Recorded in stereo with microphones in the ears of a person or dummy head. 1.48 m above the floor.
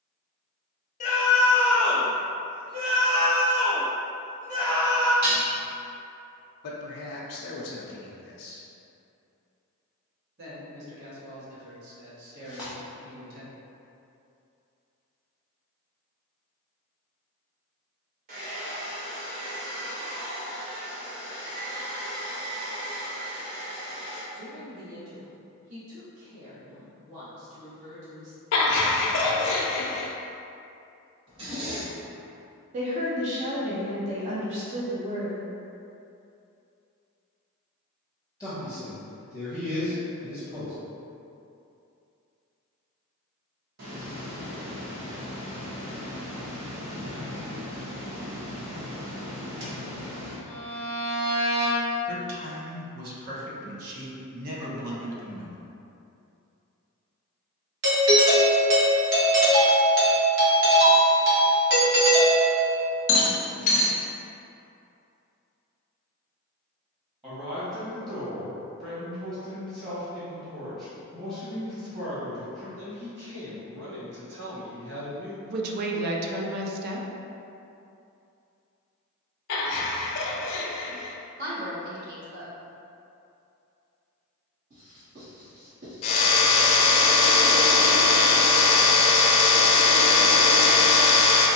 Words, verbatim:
No! No! No! But perhaps there was nothing in this. Then Mister Caswell's efforts at staring became intense. During the interview, he took care not once to refer to his. They heard the shouting and they understood the word. Don't be silly. There he is at his post. Her timing was perfect and she never blundered a moment. Arrived at the door, Brent posted himself in the porch, motioning to Spargo to come, and he came running to tell me he had a new. Which way did I turn my step? My girl indicates the.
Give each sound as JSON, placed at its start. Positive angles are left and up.
{"t": 1.0, "sound": "a scream", "side_deg": 40, "distance_m": 0.7}
{"t": 5.2, "sound": "dishes clattering", "side_deg": -55, "distance_m": 1.8}
{"t": 6.6, "sound": "a man speaking", "side_deg": 55, "distance_m": 0.5}
{"t": 10.4, "sound": "a man speaking", "side_deg": -65, "distance_m": 1.4}
{"t": 12.4, "sound": "tearing paper", "side_deg": -5, "distance_m": 1.1}
{"t": 18.3, "sound": "a hair dryer", "side_deg": -45, "distance_m": 1.0}
{"t": 24.3, "sound": "a woman speaking", "side_deg": -45, "distance_m": 1.6}
{"t": 28.5, "sound": "laughter", "side_deg": 60, "distance_m": 0.6}
{"t": 31.3, "sound": "a zipper", "side_deg": -35, "distance_m": 1.2}
{"t": 32.7, "sound": "a woman speaking", "side_deg": -40, "distance_m": 0.7}
{"t": 38.4, "sound": "a man speaking", "side_deg": -10, "distance_m": 1.0}
{"t": 43.8, "sound": "a hiss", "side_deg": -65, "distance_m": 1.2}
{"t": 50.5, "sound": "a violin", "side_deg": 15, "distance_m": 0.8}
{"t": 52.1, "sound": "a man speaking", "side_deg": -55, "distance_m": 1.1}
{"t": 57.8, "sound": "a doorbell", "side_deg": -65, "distance_m": 0.9}
{"t": 63.1, "sound": "a rattle", "side_deg": 35, "distance_m": 0.6}
{"t": 67.2, "sound": "a man speaking", "side_deg": -25, "distance_m": 1.8}
{"t": 72.8, "sound": "a man speaking", "side_deg": -85, "distance_m": 1.4}
{"t": 75.5, "sound": "a woman speaking", "side_deg": -60, "distance_m": 0.5}
{"t": 79.5, "sound": "laughter", "side_deg": 65, "distance_m": 0.7}
{"t": 81.4, "sound": "a woman speaking", "side_deg": -55, "distance_m": 1.3}
{"t": 84.7, "sound": "writing", "side_deg": -45, "distance_m": 2.0}
{"t": 86.0, "sound": "a drill", "side_deg": 35, "distance_m": 0.6}